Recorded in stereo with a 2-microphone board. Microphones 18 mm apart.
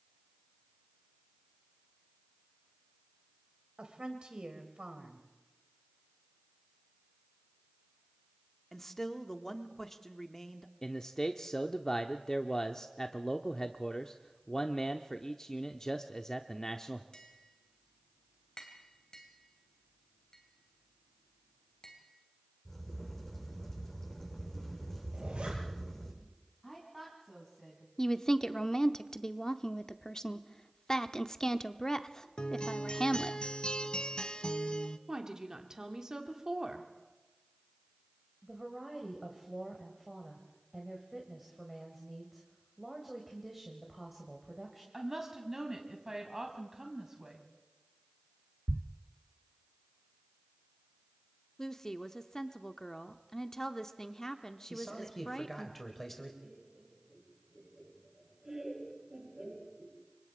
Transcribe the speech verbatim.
A frontier farm. And still the one question remained. In the state so divided, there was, at the local headquarters, one man for each unit, just as at the national. I thought so, Sid. You would think it romantic to be walking with a person fat and scant o' breath, if I were Hamlet. Why did you not tell me so before? The variety of flora and fauna and their fitness for man's needs largely condition the possible production. I must have known it if I had often come this way. Lucy was a sensible girl, and until this thing happened, she was as bright. Forgotten to replace the.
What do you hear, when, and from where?
3.8 s a woman speaking: 60° right (ahead or behind), 2.5 m
8.7 s a man speaking: 20° left (ahead or behind), 1.2 m
10.8 s a man speaking: 30° left (ahead or behind), 0.8 m
17.1 s tapping: 30° left (ahead or behind), 3.5 m
22.6 s a crack: 25° left (ahead or behind), 7.5 m
25.1 s a zipper: 75° right (ahead or behind), 8.5 m
26.6 s a woman speaking: 15° left (ahead or behind), 4 m
28.0 s a woman speaking: 25° left (ahead or behind), 0.8 m
32.4 s a guitar: 50° left (ahead or behind), 0.7 m
35.1 s a woman speaking: 35° right (ahead or behind), 1.5 m
38.4 s a woman speaking: centre (ahead or behind), 2.5 m
44.9 s a woman speaking: 30° right (ahead or behind), 3.5 m
48.7 s a thud: 20° right (ahead or behind), 0.8 m
51.6 s a woman speaking: 20° left (ahead or behind), 0.8 m
54.7 s a man speaking: 15° left (ahead or behind), 2.5 m
56.4 s laughter: 20° right (ahead or behind), 7.5 m